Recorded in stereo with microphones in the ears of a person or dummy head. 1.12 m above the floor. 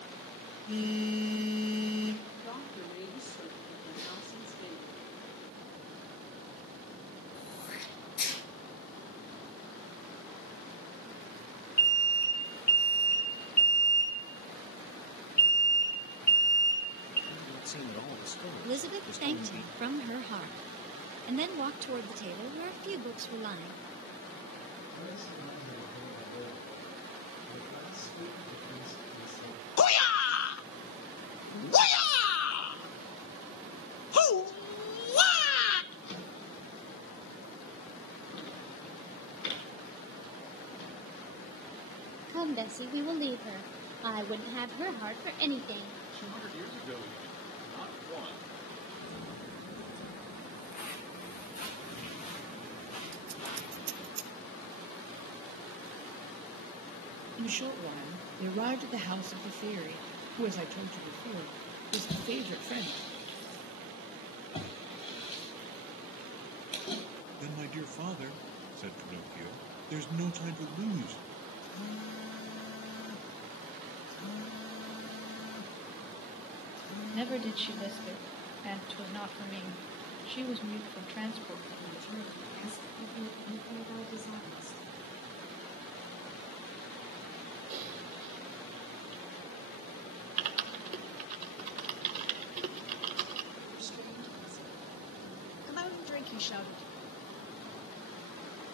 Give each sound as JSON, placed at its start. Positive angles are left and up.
{"t": 0.7, "sound": "a phone buzzing", "side_deg": 30, "distance_m": 5.0}
{"t": 2.4, "sound": "a woman speaking", "side_deg": 25, "distance_m": 2.0}
{"t": 4.0, "sound": "a snare drum", "side_deg": 70, "distance_m": 9.5}
{"t": 7.3, "sound": "throat clearing", "side_deg": 55, "distance_m": 3.5}
{"t": 11.8, "sound": "an alarm", "side_deg": 10, "distance_m": 3.5}
{"t": 17.3, "sound": "a man speaking", "side_deg": 50, "distance_m": 0.9}
{"t": 18.6, "sound": "a woman speaking", "side_deg": -40, "distance_m": 0.5}
{"t": 24.9, "sound": "a man speaking", "side_deg": 80, "distance_m": 7.0}
{"t": 29.8, "sound": "a shout", "side_deg": 80, "distance_m": 0.7}
{"t": 35.9, "sound": "a drawer", "side_deg": 65, "distance_m": 4.5}
{"t": 42.3, "sound": "a woman speaking", "side_deg": -15, "distance_m": 0.6}
{"t": 46.1, "sound": "a man speaking", "side_deg": 5, "distance_m": 2.0}
{"t": 49.0, "sound": "footsteps", "side_deg": 70, "distance_m": 3.0}
{"t": 53.1, "sound": "scissors", "side_deg": -55, "distance_m": 1.4}
{"t": 57.4, "sound": "a woman speaking", "side_deg": -45, "distance_m": 1.1}
{"t": 61.9, "sound": "a splash", "side_deg": 30, "distance_m": 3.5}
{"t": 67.4, "sound": "a man speaking", "side_deg": -40, "distance_m": 0.8}
{"t": 71.6, "sound": "a phone buzzing", "side_deg": 75, "distance_m": 1.1}
{"t": 77.1, "sound": "a woman speaking", "side_deg": 0, "distance_m": 1.4}
{"t": 81.7, "sound": "a woman speaking", "side_deg": 60, "distance_m": 6.5}
{"t": 87.7, "sound": "typing on a keyboard", "side_deg": -40, "distance_m": 1.5}
{"t": 93.5, "sound": "a woman speaking", "side_deg": -80, "distance_m": 3.0}
{"t": 95.7, "sound": "a woman speaking", "side_deg": 75, "distance_m": 0.5}